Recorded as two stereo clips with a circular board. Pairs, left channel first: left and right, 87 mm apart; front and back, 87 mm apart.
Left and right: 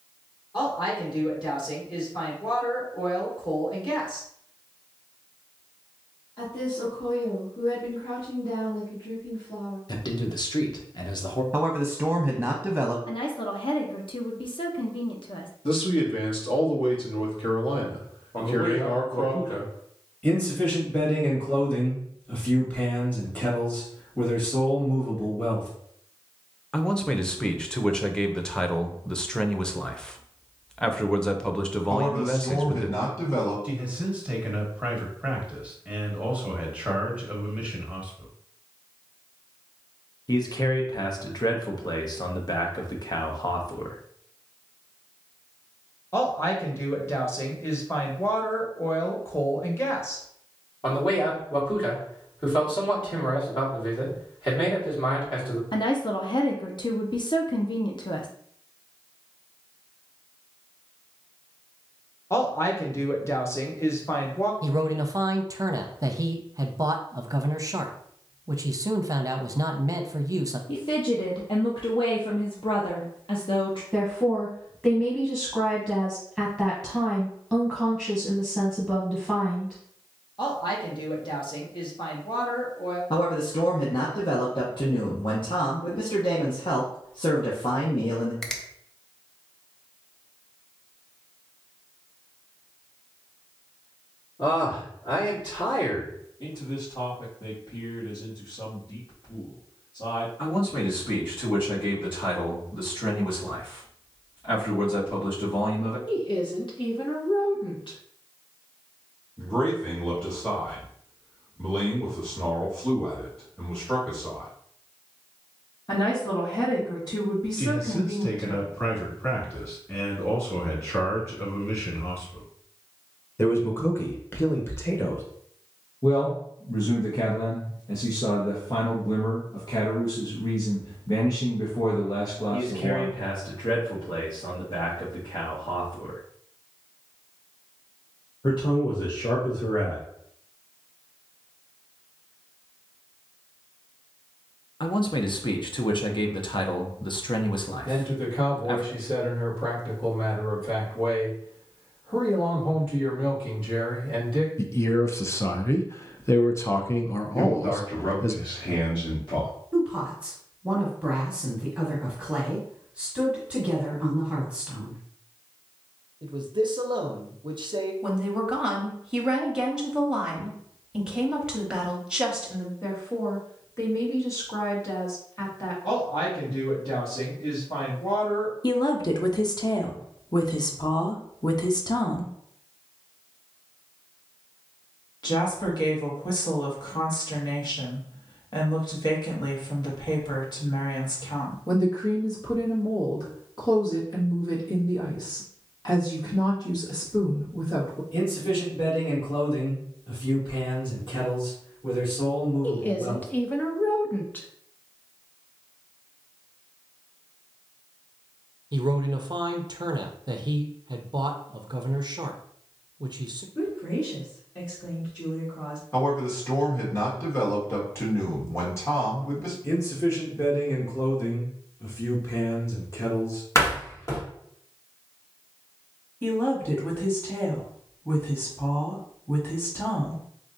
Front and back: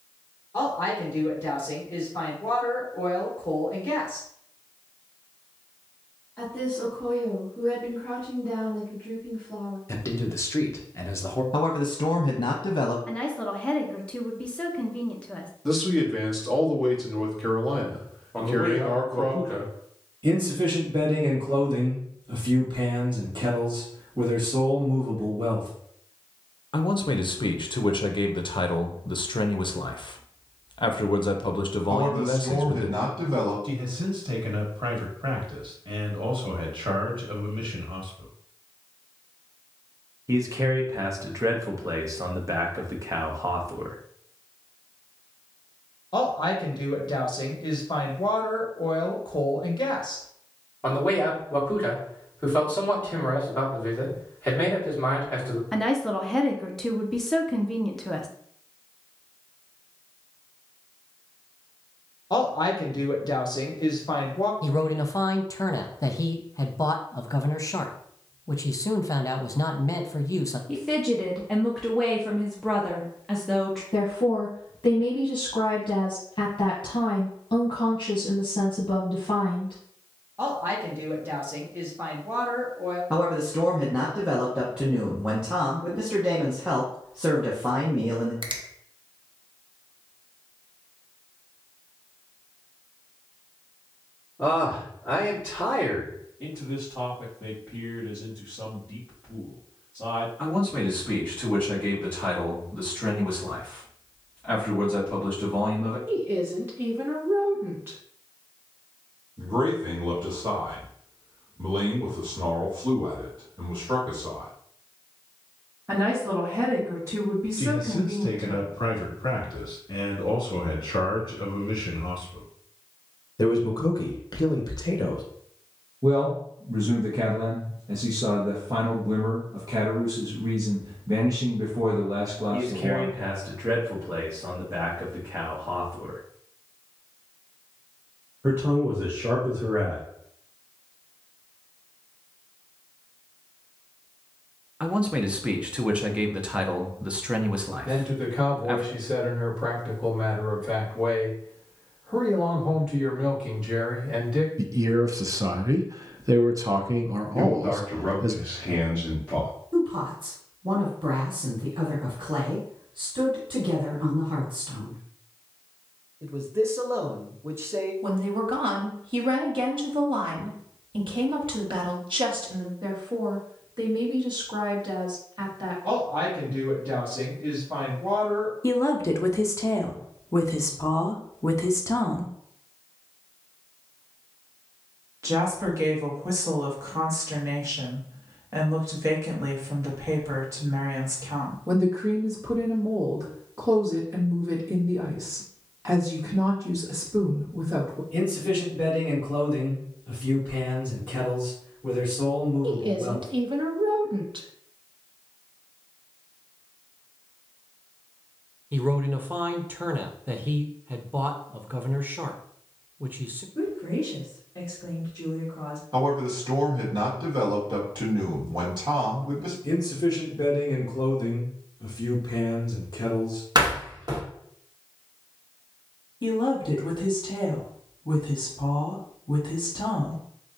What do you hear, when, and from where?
0.5 s a woman speaking: 60° left, 2 m
6.4 s a woman speaking: 75° left, 1.6 m
9.9 s a man speaking: 55° left, 0.8 m
11.5 s a man speaking: 10° right, 0.6 m
13.1 s a woman speaking: 75° left, 0.8 m
15.7 s a man speaking: 90° left, 1.2 m
18.3 s a man speaking: 80° left, 1.2 m
20.2 s a man speaking: 165° left, 1.6 m
26.7 s a man speaking: 10° left, 0.5 m
31.9 s a man speaking: 145° left, 1.9 m
33.6 s a man speaking: 165° right, 1.1 m
40.3 s a man speaking: 130° left, 0.8 m
46.1 s a woman speaking: 30° left, 1.0 m
50.8 s a man speaking: 70° left, 1.9 m
55.7 s a woman speaking: 85° left, 0.6 m
62.3 s a woman speaking: 35° left, 0.8 m
64.6 s a man speaking: 45° right, 0.5 m
70.7 s a woman speaking: 90° left, 0.6 m
73.9 s a woman speaking: 5° left, 0.8 m
80.4 s a woman speaking: 115° left, 1.3 m
83.1 s a man speaking: 100° left, 0.9 m
88.4 s a finger snap: 175° left, 0.6 m
94.4 s a man speaking: 80° left, 2.5 m
96.4 s a man speaking: 100° left, 2 m
100.4 s a man speaking: 75° left, 1.9 m
106.1 s a woman speaking: 115° left, 1.4 m
109.4 s a man speaking: 170° left, 1.4 m
115.9 s a woman speaking: 120° left, 1.9 m
117.6 s a man speaking: 30° left, 2 m
123.4 s a man speaking: 30° left, 0.9 m
126.0 s a man speaking: 135° left, 1.0 m
132.5 s a man speaking: 120° left, 1.3 m
138.4 s a man speaking: 120° left, 0.9 m
144.8 s a man speaking: 105° left, 0.6 m
147.8 s a man speaking: 100° left, 2.5 m
154.6 s a man speaking: 140° left, 0.5 m
157.3 s a man speaking: 70° left, 1.4 m
159.7 s a woman speaking: 165° right, 1.2 m
166.2 s a man speaking: 120° right, 0.7 m
168.0 s a woman speaking: 170° right, 1.1 m
172.8 s a woman speaking: 145° left, 1.3 m
175.8 s a woman speaking: 105° left, 1.7 m
178.6 s a woman speaking: 55° left, 0.7 m
185.2 s a woman speaking: 125° left, 1.3 m
191.7 s a woman speaking: 130° left, 1.5 m
198.1 s a man speaking: 70° left, 2.5 m
202.6 s a woman speaking: 160° left, 0.7 m
208.7 s a man speaking: 115° right, 0.5 m
213.6 s a woman speaking: 55° left, 1.5 m
215.9 s a man speaking: 150° left, 1.6 m
219.6 s a man speaking: 40° left, 0.7 m
223.6 s a door slam: 145° left, 1.5 m
226.2 s a woman speaking: 25° left, 1.2 m